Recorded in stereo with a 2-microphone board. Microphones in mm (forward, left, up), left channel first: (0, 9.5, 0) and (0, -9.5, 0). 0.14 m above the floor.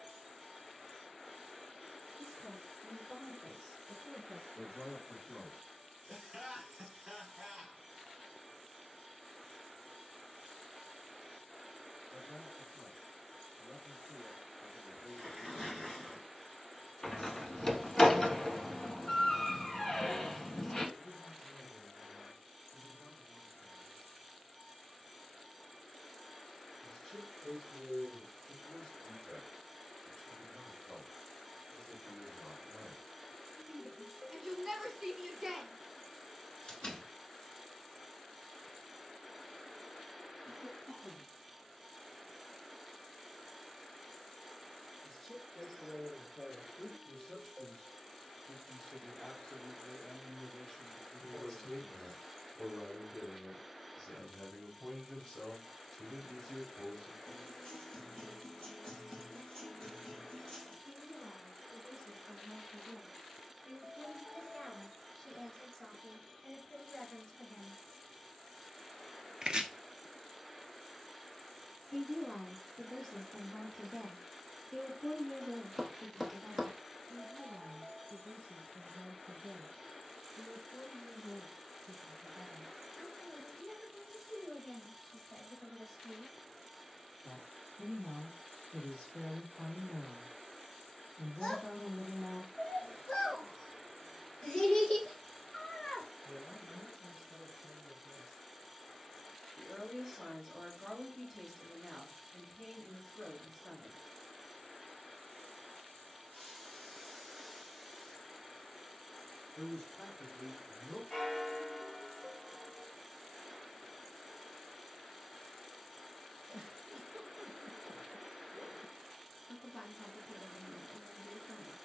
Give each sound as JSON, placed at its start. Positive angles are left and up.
{"t": 2.2, "sound": "a woman speaking", "side_deg": 20, "distance_m": 1.5}
{"t": 4.5, "sound": "a man speaking", "side_deg": 15, "distance_m": 1.3}
{"t": 6.1, "sound": "laughter", "side_deg": -20, "distance_m": 1.5}
{"t": 12.1, "sound": "a man speaking", "side_deg": 0, "distance_m": 1.1}
{"t": 15.0, "sound": "tearing paper", "side_deg": 20, "distance_m": 1.6}
{"t": 17.0, "sound": "a door slam", "side_deg": 25, "distance_m": 0.9}
{"t": 21.0, "sound": "a man speaking", "side_deg": -20, "distance_m": 1.1}
{"t": 26.8, "sound": "a man speaking", "side_deg": 30, "distance_m": 2.5}
{"t": 28.5, "sound": "a man speaking", "side_deg": 40, "distance_m": 2.0}
{"t": 33.7, "sound": "a shout", "side_deg": 5, "distance_m": 1.1}
{"t": 36.7, "sound": "a door slam", "side_deg": 40, "distance_m": 1.4}
{"t": 40.5, "sound": "a cough", "side_deg": 5, "distance_m": 1.3}
{"t": 45.0, "sound": "a man speaking", "side_deg": 15, "distance_m": 1.5}
{"t": 47.0, "sound": "a man speaking", "side_deg": 35, "distance_m": 2.0}
{"t": 51.2, "sound": "a man speaking", "side_deg": 30, "distance_m": 2.5}
{"t": 57.3, "sound": "a guitar", "side_deg": 30, "distance_m": 1.6}
{"t": 60.9, "sound": "a woman speaking", "side_deg": -15, "distance_m": 1.7}
{"t": 64.3, "sound": "a woman speaking", "side_deg": 30, "distance_m": 1.9}
{"t": 69.4, "sound": "chopping", "side_deg": -40, "distance_m": 0.5}
{"t": 71.9, "sound": "a woman speaking", "side_deg": 25, "distance_m": 1.4}
{"t": 75.8, "sound": "tapping", "side_deg": -5, "distance_m": 0.8}
{"t": 77.1, "sound": "a woman speaking", "side_deg": -15, "distance_m": 1.9}
{"t": 83.0, "sound": "a woman speaking", "side_deg": 5, "distance_m": 2.0}
{"t": 87.2, "sound": "a woman speaking", "side_deg": 20, "distance_m": 1.3}
{"t": 91.4, "sound": "a child speaking", "side_deg": 50, "distance_m": 1.4}
{"t": 96.2, "sound": "a man speaking", "side_deg": -20, "distance_m": 1.4}
{"t": 99.6, "sound": "a woman speaking", "side_deg": 0, "distance_m": 1.9}
{"t": 106.3, "sound": "a hiss", "side_deg": 10, "distance_m": 1.0}
{"t": 109.6, "sound": "a man speaking", "side_deg": 30, "distance_m": 2.0}
{"t": 111.1, "sound": "a bell", "side_deg": 35, "distance_m": 2.5}
{"t": 116.5, "sound": "a giggle", "side_deg": -55, "distance_m": 0.8}
{"t": 119.5, "sound": "a woman speaking", "side_deg": 25, "distance_m": 1.3}